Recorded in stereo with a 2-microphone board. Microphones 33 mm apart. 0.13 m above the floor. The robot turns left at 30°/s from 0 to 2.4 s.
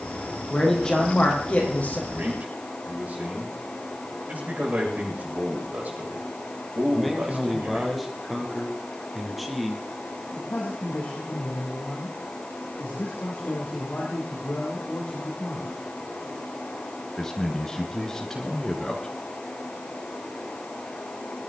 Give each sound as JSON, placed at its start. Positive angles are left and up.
{"t": 0.5, "sound": "a man speaking", "azimuth_deg": 175, "distance_m": 6.0}
{"t": 2.1, "sound": "a man speaking", "side_deg": -65, "distance_m": 8.0}
{"t": 6.9, "sound": "a man speaking", "side_deg": -5, "distance_m": 3.5}
{"t": 10.3, "sound": "a man speaking", "side_deg": 55, "distance_m": 4.5}
{"t": 17.2, "sound": "a man speaking", "side_deg": 15, "distance_m": 1.7}